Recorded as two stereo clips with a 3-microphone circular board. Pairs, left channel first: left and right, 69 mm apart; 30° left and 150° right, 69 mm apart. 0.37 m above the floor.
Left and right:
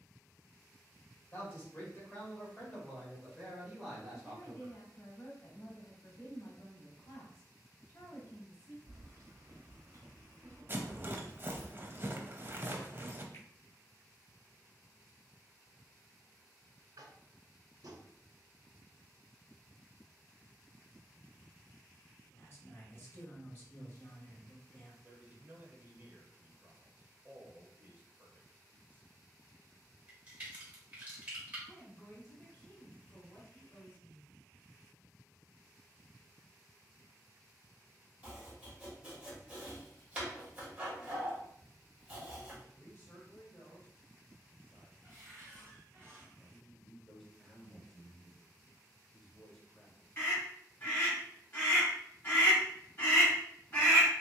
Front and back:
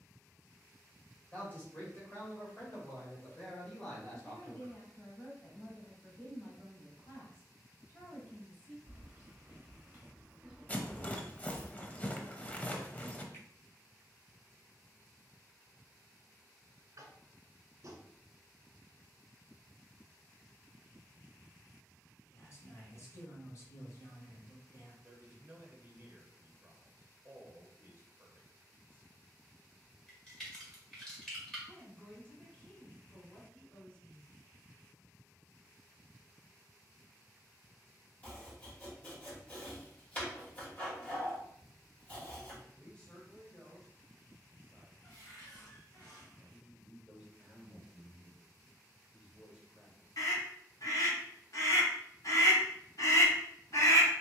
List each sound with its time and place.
1.3 s a man speaking: 80° left, 1.7 m; by 4.8 s 15° right, 1.9 m
4.1 s a woman speaking: 75° left, 1.5 m
8.9 s keys jangling: 85° right, 1.0 m
10.7 s a rattle: 40° right, 0.5 m
13.3 s a finger snap: 75° left, 1.5 m
17.0 s tapping: 110° right, 0.8 m
22.3 s a man speaking: 45° left, 1.7 m
25.0 s a man speaking: 130° right, 1.0 m
30.1 s a crack: 45° right, 1.5 m
31.7 s a woman speaking: 90° left, 1.4 m
38.2 s chopping: 25° right, 1.9 m
42.8 s a man speaking: 95° left, 1.7 m
45.0 s a cupboard door: 15° left, 2 m
46.4 s a man speaking: straight behind, 1.0 m
50.2 s a scream: 35° left, 2.0 m